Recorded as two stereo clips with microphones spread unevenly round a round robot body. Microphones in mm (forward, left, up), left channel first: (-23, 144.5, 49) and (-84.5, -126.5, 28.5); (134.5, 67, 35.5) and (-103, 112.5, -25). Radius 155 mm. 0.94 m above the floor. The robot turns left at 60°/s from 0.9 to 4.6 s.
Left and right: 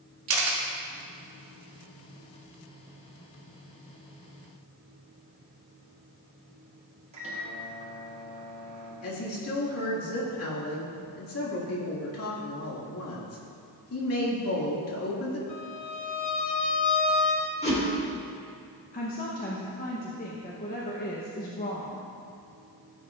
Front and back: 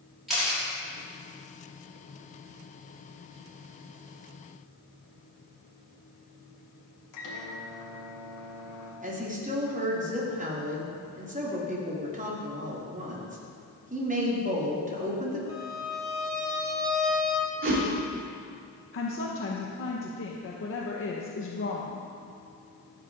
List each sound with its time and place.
0.3 s a camera shutter: 110° right, 1.4 m
7.1 s a microwave: 35° right, 1.3 m
9.0 s a woman speaking: 115° left, 2 m
15.5 s a violin: 95° left, 2.5 m
17.6 s a whoosh: 145° left, 3 m
18.9 s a woman speaking: 25° left, 0.8 m